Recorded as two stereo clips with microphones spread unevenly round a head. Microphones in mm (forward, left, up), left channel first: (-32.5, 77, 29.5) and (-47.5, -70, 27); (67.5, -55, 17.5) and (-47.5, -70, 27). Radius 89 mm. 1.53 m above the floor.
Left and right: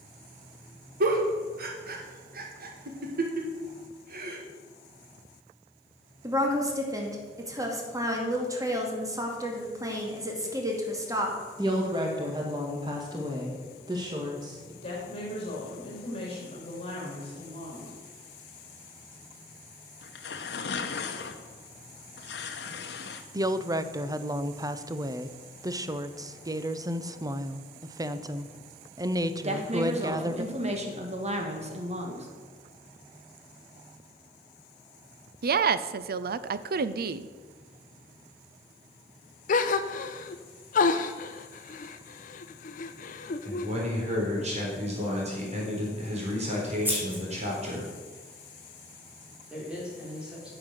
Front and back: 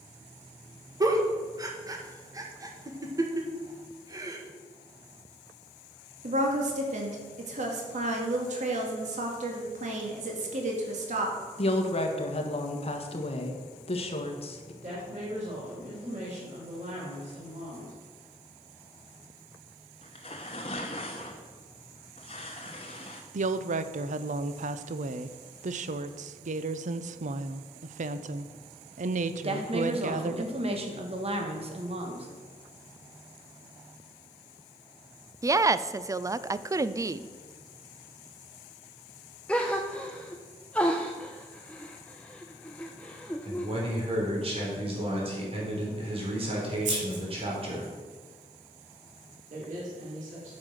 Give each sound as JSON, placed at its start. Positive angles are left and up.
{"t": 1.0, "sound": "a giggle", "azimuth_deg": -115, "distance_m": 1.6}
{"t": 6.2, "sound": "a woman speaking", "azimuth_deg": -165, "distance_m": 2.0}
{"t": 11.6, "sound": "a woman speaking", "azimuth_deg": -25, "distance_m": 1.6}
{"t": 14.8, "sound": "a woman speaking", "azimuth_deg": 135, "distance_m": 3.0}
{"t": 20.0, "sound": "tearing paper", "azimuth_deg": 70, "distance_m": 0.8}
{"t": 23.3, "sound": "a woman speaking", "azimuth_deg": -165, "distance_m": 0.7}
{"t": 29.4, "sound": "a woman speaking", "azimuth_deg": -140, "distance_m": 1.9}
{"t": 35.4, "sound": "a woman speaking", "azimuth_deg": -110, "distance_m": 0.5}
{"t": 39.5, "sound": "a gasp", "azimuth_deg": 95, "distance_m": 0.6}
{"t": 43.5, "sound": "a man speaking", "azimuth_deg": -140, "distance_m": 4.0}
{"t": 46.9, "sound": "scissors", "azimuth_deg": -175, "distance_m": 4.0}
{"t": 49.5, "sound": "a woman speaking", "azimuth_deg": 180, "distance_m": 3.5}